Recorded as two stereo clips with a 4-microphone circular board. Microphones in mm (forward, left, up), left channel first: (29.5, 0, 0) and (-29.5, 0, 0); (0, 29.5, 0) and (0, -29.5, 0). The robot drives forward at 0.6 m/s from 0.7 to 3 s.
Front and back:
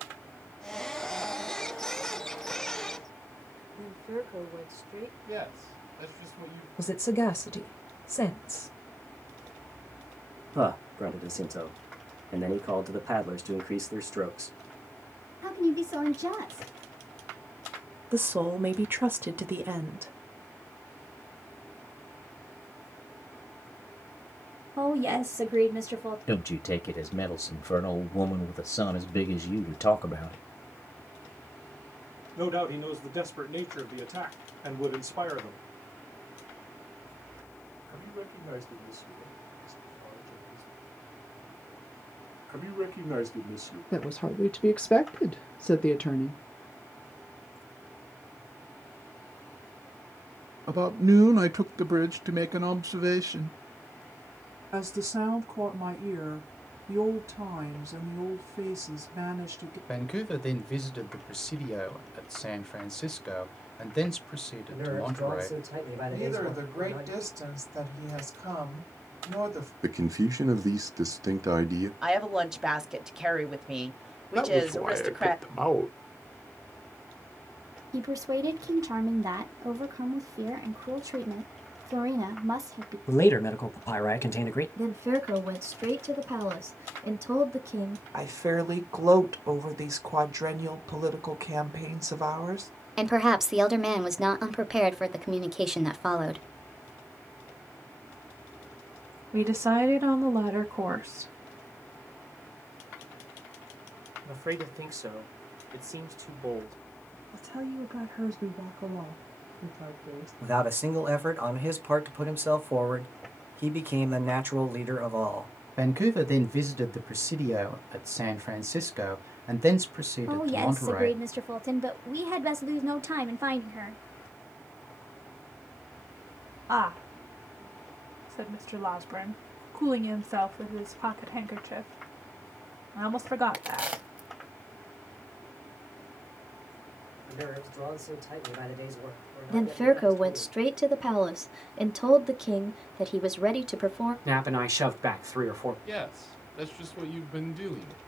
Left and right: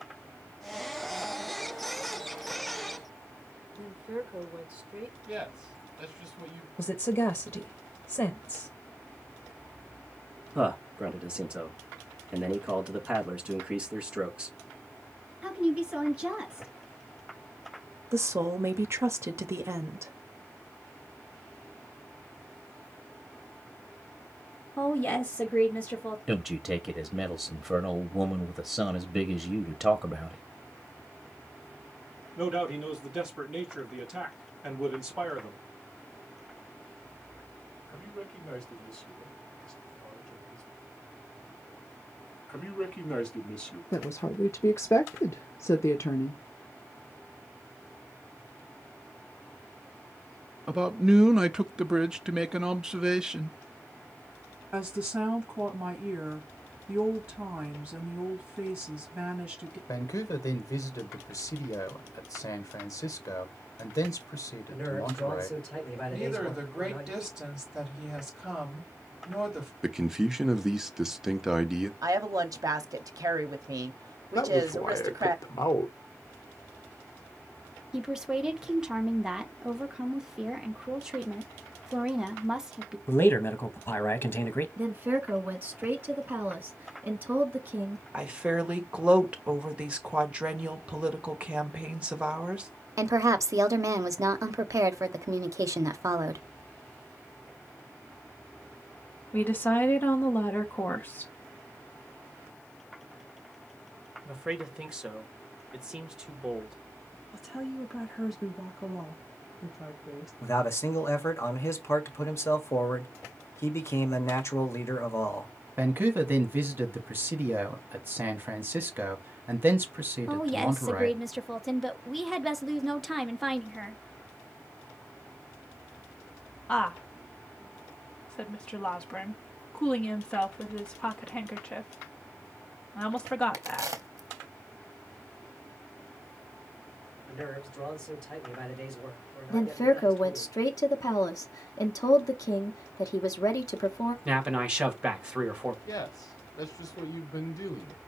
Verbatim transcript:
Ferko went straight? Yes. That's just what you... Was it sagacity? Sense? Huh, grunted Jacinto. And then he called to the paddlers to increase their strokes. How can you be so unjust? The soul may be trusted to the end. Oh, yes, agreed Mister Fulton. Don't you take it as meddlesome for an old woman with a son as big as you to talk about it. No doubt he knows the desperate nature of the attack, and would inspire them. Have you recognized it, monsieur? Have you recognized it, monsieur? That was hardly to be expected, said the attorney. About noon, I took the bridge to make an observation. As the sound caught my ear, the old times and the old faces vanished again. Vancouver then visited the Presidio at San Francisco, and thence proceeded to Monterey. So neither the great distance that he has come, nor the... The confusion of these distinct ideas. I have a lunch basket to carry with me, which that is aristocrat... He persuaded King Charming that, overcome with fear and cruel treatment, Florina must have been... Later medical papyri contained a great... Then Ferko went straight to the palace and told the king... I fairly gloat over these quadrennial political campaigns of ours. And perhaps the elder man was not unprepared for the communication that followed. We decided on the latter course. I'm afraid to think so. It seems too bold. I'll tell you about hers we walk along. Without a single effort on his part to put himself forward, he became the natural leader of all. Vancouver then visited the Presidio at San Francisco, and thence proceeded oh, to yes, Monterey. Oh yes, agreed Mister Fulton, but we had best lose no time in finding her. Ah, said Mister Losberne, cooling himself with his pocket handkerchief. I almost forgot that. Nerves drawn so tightly by the day's work. Then Ferko went straight to the palace and told the king that he was ready to perform. Knapp and I shoved back three or four. Yes, that's just what you've been doing.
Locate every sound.
3.8 s a woman speaking: 155° right, 1.1 m
5.3 s a man speaking: 165° right, 1.8 m
6.8 s a woman speaking: 50° left, 0.6 m
10.6 s a man speaking: 160° right, 2 m
15.4 s a woman speaking: 160° right, 2.5 m
18.1 s a woman speaking: 130° right, 0.7 m
24.8 s a woman speaking: 150° left, 1.4 m
26.3 s a man speaking: 10° right, 0.6 m
32.4 s a man speaking: 170° right, 2 m
37.9 s a man speaking: 170° left, 3 m
42.5 s a man speaking: 165° left, 3 m
43.9 s a woman speaking: 65° left, 0.5 m
50.7 s a man speaking: 170° right, 0.6 m
54.7 s a woman speaking: 165° right, 1.8 m
59.9 s a man speaking: 80° left, 1.0 m
64.7 s a man speaking: 175° left, 2.5 m
66.1 s a woman speaking: 170° right, 3.5 m
69.8 s a man speaking: 175° right, 0.8 m
72.0 s a woman speaking: 100° right, 0.7 m
74.3 s a man speaking: 85° left, 0.8 m
77.9 s a woman speaking: 170° right, 1.0 m
83.1 s a man speaking: 40° left, 0.7 m
84.8 s a woman speaking: 150° right, 1.4 m
88.1 s a woman speaking: 160° right, 1.2 m
93.0 s a woman speaking: 100° right, 0.7 m
99.3 s a woman speaking: 145° left, 1.1 m
104.2 s a man speaking: 165° right, 1.1 m
107.3 s a woman speaking: straight behind, 1.0 m
110.4 s a man speaking: 130° left, 1.1 m
115.8 s a man speaking: 145° right, 1.1 m
120.3 s a woman speaking: straight behind, 0.6 m
126.7 s a woman speaking: 160° left, 0.9 m
133.5 s a crack: 115° right, 0.7 m
137.3 s a man speaking: 170° left, 2.5 m
139.5 s a woman speaking: 100° left, 0.7 m
144.2 s a man speaking: 165° right, 1.4 m
145.8 s a man speaking: 90° left, 1.0 m